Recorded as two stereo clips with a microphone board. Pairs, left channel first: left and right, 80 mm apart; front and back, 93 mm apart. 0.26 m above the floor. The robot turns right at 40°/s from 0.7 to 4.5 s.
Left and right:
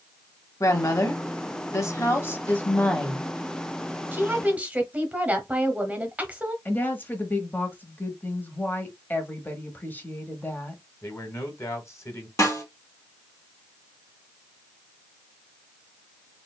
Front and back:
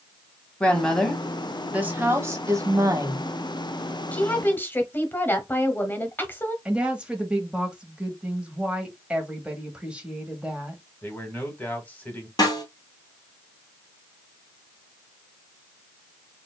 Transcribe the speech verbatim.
Grandmother, this house is mine. She had been strictly brought up by a woman of excellent. And as for the big box of good things, why, everybody appreciated that. They were no doubt sitting.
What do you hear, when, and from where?
0.6 s a woman speaking: 75° left, 1.2 m; by 3.3 s 175° left, 1.2 m
4.1 s a woman speaking: 55° right, 1.0 m; by 6.5 s 40° right, 1.0 m
6.7 s a woman speaking: 120° left, 1.0 m
11.0 s a man speaking: 60° left, 1.6 m
12.4 s a snare drum: 40° left, 1.8 m